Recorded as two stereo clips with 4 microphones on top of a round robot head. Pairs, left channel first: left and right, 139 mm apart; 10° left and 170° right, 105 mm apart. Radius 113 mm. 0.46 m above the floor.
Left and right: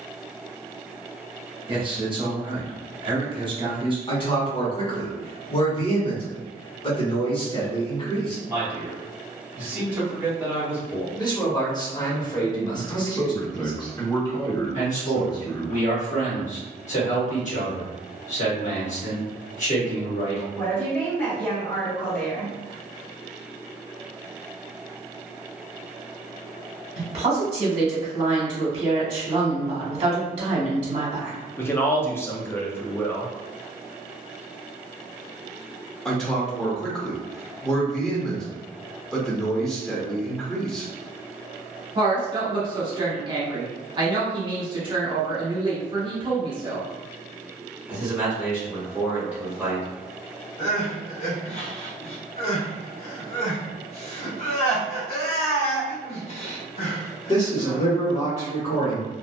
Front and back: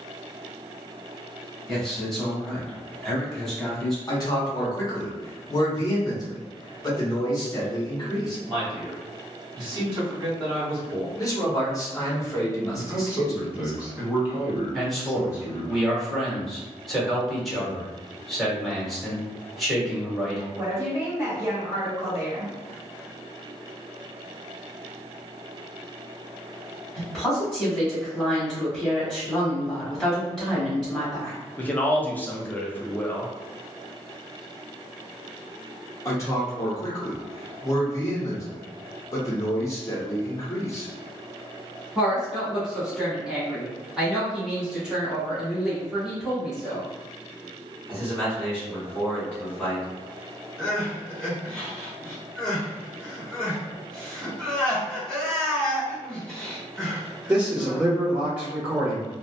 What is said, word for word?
Yes, it's all right. Eric has got his. I talked more quickly, more vehemently, but the noise steadily increased. My dear, you seem to forget that I was born. Miss Robarts, I'm afraid you must We've had excuse supper, me. thanks, and we're tired, Henceforth, Sinister. we are friends, to help each other, said Lanston, shaking her right hand. What do you name that young article there? I positively decline to appear at Schlangenbad without a diamond to my back. We can all do some good if we will. I talked more quickly, more vehemently, but the noise steadily increased. Horace, don't look so stern and angry. I know he means to turn over a new leaf, for he told me so. As his imagination went forward to a fight. This is a LibriVox recording.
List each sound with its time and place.
1.7 s a man speaking: 75° right, 1.3 m
4.1 s a man speaking: 50° left, 1.5 m
8.5 s a man speaking: 150° right, 1.5 m
11.2 s a man speaking: 45° left, 1.2 m
12.7 s a man speaking: 125° left, 1.6 m
14.8 s a man speaking: 100° left, 1.6 m
20.6 s a woman speaking: 155° left, 1.4 m
27.0 s a woman speaking: 65° right, 1.2 m
31.6 s a man speaking: 50° left, 0.7 m
36.0 s a man speaking: 10° left, 0.9 m
42.0 s a woman speaking: 90° right, 1.3 m
47.9 s a man speaking: 35° right, 1.3 m
50.6 s crying: 90° left, 1.7 m
57.3 s a man speaking: 120° left, 1.8 m